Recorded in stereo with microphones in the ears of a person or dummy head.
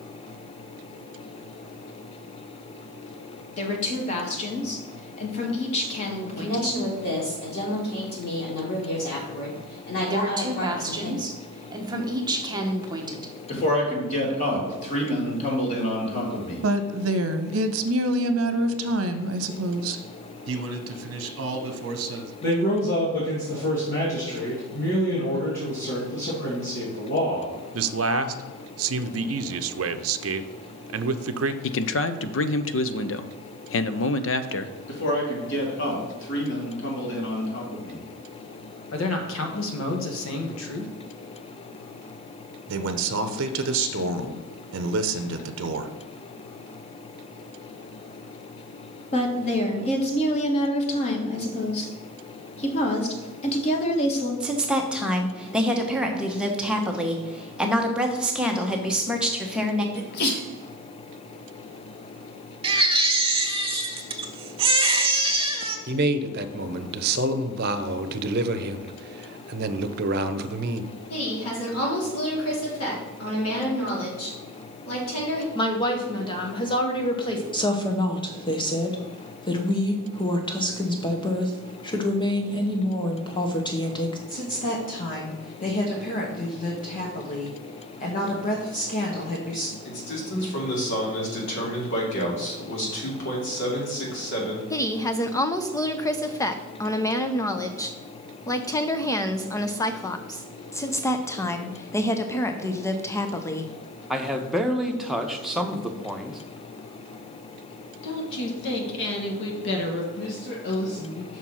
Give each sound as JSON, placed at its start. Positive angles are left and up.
{"t": 3.6, "sound": "a woman speaking", "side_deg": 40, "distance_m": 1.6}
{"t": 6.3, "sound": "a woman speaking", "side_deg": 55, "distance_m": 3.5}
{"t": 10.1, "sound": "a woman speaking", "side_deg": -25, "distance_m": 1.0}
{"t": 13.5, "sound": "a man speaking", "side_deg": 40, "distance_m": 2.5}
{"t": 16.6, "sound": "a woman speaking", "side_deg": -80, "distance_m": 0.8}
{"t": 20.5, "sound": "a man speaking", "side_deg": -70, "distance_m": 0.9}
{"t": 22.4, "sound": "a man speaking", "side_deg": 45, "distance_m": 2.0}
{"t": 27.7, "sound": "a man speaking", "side_deg": -70, "distance_m": 0.5}
{"t": 31.6, "sound": "a man speaking", "side_deg": 70, "distance_m": 0.5}
{"t": 34.9, "sound": "a man speaking", "side_deg": 70, "distance_m": 2.5}
{"t": 38.9, "sound": "a man speaking", "side_deg": 75, "distance_m": 1.5}
{"t": 42.7, "sound": "a man speaking", "side_deg": -75, "distance_m": 0.7}
{"t": 49.1, "sound": "a woman speaking", "side_deg": 40, "distance_m": 1.5}
{"t": 54.4, "sound": "a woman speaking", "side_deg": -5, "distance_m": 1.1}
{"t": 60.0, "sound": "a sneeze", "side_deg": 55, "distance_m": 1.4}
{"t": 62.6, "sound": "a baby crying", "side_deg": -30, "distance_m": 0.6}
{"t": 65.9, "sound": "a man speaking", "side_deg": -55, "distance_m": 0.6}
{"t": 71.1, "sound": "a woman speaking", "side_deg": 85, "distance_m": 3.0}
{"t": 75.5, "sound": "a woman speaking", "side_deg": 20, "distance_m": 1.2}
{"t": 77.5, "sound": "a woman speaking", "side_deg": 20, "distance_m": 1.0}
{"t": 84.3, "sound": "a woman speaking", "side_deg": 40, "distance_m": 1.2}
{"t": 89.8, "sound": "a man speaking", "side_deg": 60, "distance_m": 2.5}
{"t": 94.7, "sound": "a woman speaking", "side_deg": 15, "distance_m": 0.5}
{"t": 100.7, "sound": "a woman speaking", "side_deg": 15, "distance_m": 0.6}
{"t": 104.1, "sound": "a man speaking", "side_deg": 0, "distance_m": 0.8}
{"t": 108.0, "sound": "a woman speaking", "side_deg": 70, "distance_m": 1.6}
{"t": 110.2, "sound": "a woman speaking", "side_deg": 60, "distance_m": 1.4}